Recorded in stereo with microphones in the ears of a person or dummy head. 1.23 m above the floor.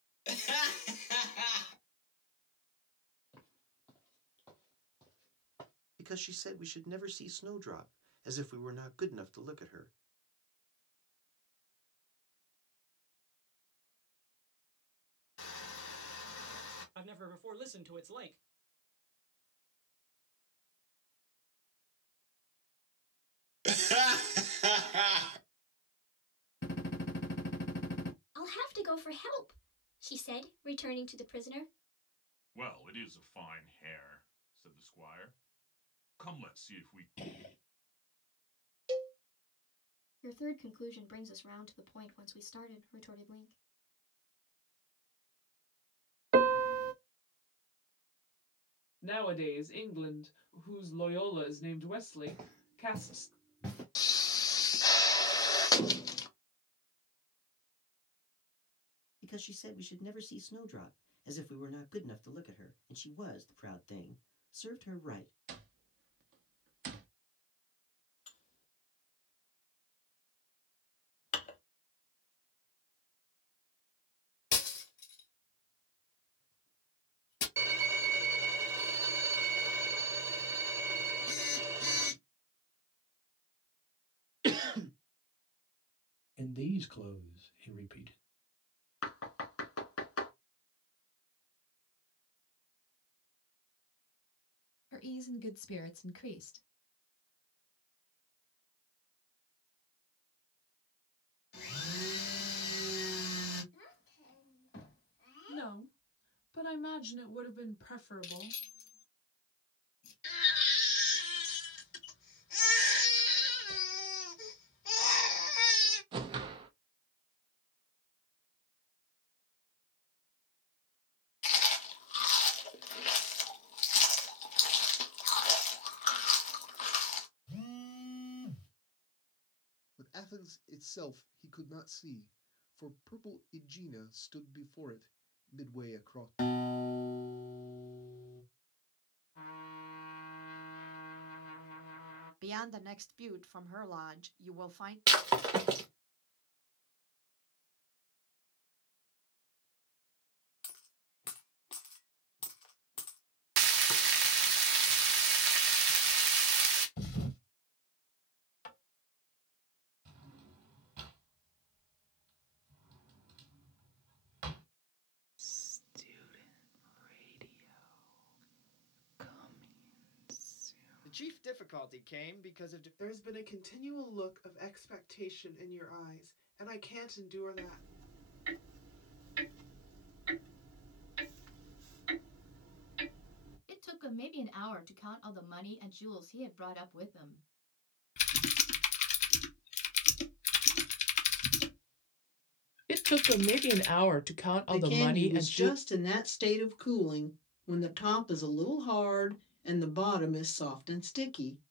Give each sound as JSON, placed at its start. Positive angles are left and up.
{"t": 0.3, "sound": "laughter", "side_deg": 45, "distance_m": 2.0}
{"t": 3.3, "sound": "footsteps", "side_deg": 15, "distance_m": 1.7}
{"t": 6.0, "sound": "a man speaking", "side_deg": -85, "distance_m": 0.9}
{"t": 15.4, "sound": "crushing", "side_deg": 80, "distance_m": 1.6}
{"t": 16.9, "sound": "a man speaking", "side_deg": -55, "distance_m": 1.0}
{"t": 23.6, "sound": "laughter", "side_deg": -35, "distance_m": 0.6}
{"t": 26.6, "sound": "a gunshot", "side_deg": 70, "distance_m": 2.5}
{"t": 28.4, "sound": "a woman speaking", "side_deg": 65, "distance_m": 1.9}
{"t": 32.5, "sound": "a man speaking", "side_deg": 10, "distance_m": 1.3}
{"t": 37.2, "sound": "a gunshot", "side_deg": 40, "distance_m": 1.2}
{"t": 38.9, "sound": "a cowbell", "side_deg": -30, "distance_m": 1.0}
{"t": 40.2, "sound": "a woman speaking", "side_deg": 80, "distance_m": 2.0}
{"t": 46.3, "sound": "a piano", "side_deg": -55, "distance_m": 0.9}
{"t": 49.0, "sound": "a woman speaking", "side_deg": 45, "distance_m": 1.3}
{"t": 52.3, "sound": "footsteps", "side_deg": -20, "distance_m": 1.2}
{"t": 54.0, "sound": "a pop", "side_deg": 20, "distance_m": 0.5}
{"t": 59.2, "sound": "a man speaking", "side_deg": 85, "distance_m": 2.5}
{"t": 65.5, "sound": "an alarm clock", "side_deg": -50, "distance_m": 0.8}
{"t": 68.3, "sound": "dishes clattering", "side_deg": 45, "distance_m": 0.9}
{"t": 74.5, "sound": "breaking glass", "side_deg": 70, "distance_m": 2.5}
{"t": 77.6, "sound": "a violin", "side_deg": -15, "distance_m": 0.6}
{"t": 81.3, "sound": "a phone buzzing", "side_deg": 65, "distance_m": 2.0}
{"t": 84.4, "sound": "a cough", "side_deg": -25, "distance_m": 0.8}
{"t": 86.4, "sound": "a man speaking", "side_deg": 40, "distance_m": 1.8}
{"t": 89.0, "sound": "knocking", "side_deg": 85, "distance_m": 1.6}
{"t": 94.9, "sound": "a woman speaking", "side_deg": 85, "distance_m": 1.2}
{"t": 101.5, "sound": "a blender", "side_deg": 65, "distance_m": 2.5}
{"t": 103.7, "sound": "a child speaking", "side_deg": 75, "distance_m": 2.5}
{"t": 105.5, "sound": "a woman speaking", "side_deg": 70, "distance_m": 2.5}
{"t": 108.2, "sound": "keys jangling", "side_deg": 90, "distance_m": 1.9}
{"t": 110.2, "sound": "a baby crying", "side_deg": 50, "distance_m": 2.5}
{"t": 116.1, "sound": "a whoosh", "side_deg": -30, "distance_m": 0.7}
{"t": 121.4, "sound": "chewing", "side_deg": 45, "distance_m": 0.9}
{"t": 127.5, "sound": "a phone buzzing", "side_deg": 30, "distance_m": 1.6}
{"t": 130.0, "sound": "a man speaking", "side_deg": 20, "distance_m": 0.7}
{"t": 136.4, "sound": "a guitar", "side_deg": 50, "distance_m": 0.8}
{"t": 139.3, "sound": "a trumpet", "side_deg": 55, "distance_m": 2.5}
{"t": 142.4, "sound": "a woman speaking", "side_deg": -80, "distance_m": 0.7}
{"t": 145.1, "sound": "breaking glass", "side_deg": -20, "distance_m": 0.6}
{"t": 150.6, "sound": "a dropped coin", "side_deg": 25, "distance_m": 0.6}
{"t": 153.6, "sound": "frying", "side_deg": -60, "distance_m": 0.5}
{"t": 157.0, "sound": "a thud", "side_deg": 55, "distance_m": 2.5}
{"t": 158.7, "sound": "tapping", "side_deg": 55, "distance_m": 1.2}
{"t": 160.1, "sound": "a drawer", "side_deg": -45, "distance_m": 1.7}
{"t": 165.4, "sound": "whispering", "side_deg": -65, "distance_m": 0.7}
{"t": 171.1, "sound": "a man speaking", "side_deg": 65, "distance_m": 0.8}
{"t": 173.0, "sound": "a woman speaking", "side_deg": 60, "distance_m": 2.0}
{"t": 177.6, "sound": "ticking", "side_deg": -80, "distance_m": 1.0}
{"t": 183.7, "sound": "a woman speaking", "side_deg": 85, "distance_m": 1.8}
{"t": 188.2, "sound": "typing on a keyboard", "side_deg": 45, "distance_m": 0.6}
{"t": 192.9, "sound": "a woman speaking", "side_deg": 35, "distance_m": 0.5}
{"t": 194.7, "sound": "a woman speaking", "side_deg": 35, "distance_m": 1.4}